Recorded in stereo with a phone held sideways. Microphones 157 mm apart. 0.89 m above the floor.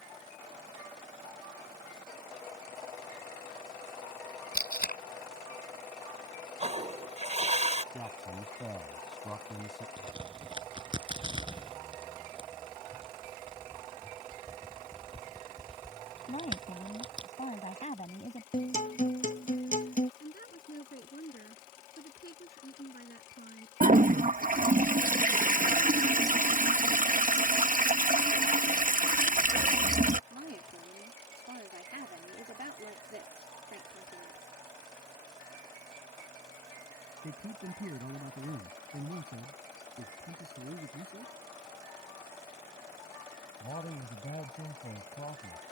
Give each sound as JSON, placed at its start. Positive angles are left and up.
{"t": 4.5, "sound": "tape being pulled", "side_deg": 85}
{"t": 6.6, "sound": "a toilet flushing", "side_deg": -45}
{"t": 7.9, "sound": "a man speaking", "side_deg": 0}
{"t": 10.0, "sound": "a crack", "side_deg": -30}
{"t": 16.3, "sound": "a woman speaking", "side_deg": 50}
{"t": 18.5, "sound": "a guitar", "side_deg": 55}
{"t": 20.2, "sound": "a woman speaking", "side_deg": 70}
{"t": 23.8, "sound": "a toilet flushing", "side_deg": -60}
{"t": 30.3, "sound": "a woman speaking", "side_deg": -70}
{"t": 37.2, "sound": "a man speaking", "side_deg": -85}
{"t": 43.6, "sound": "a man speaking", "side_deg": 50}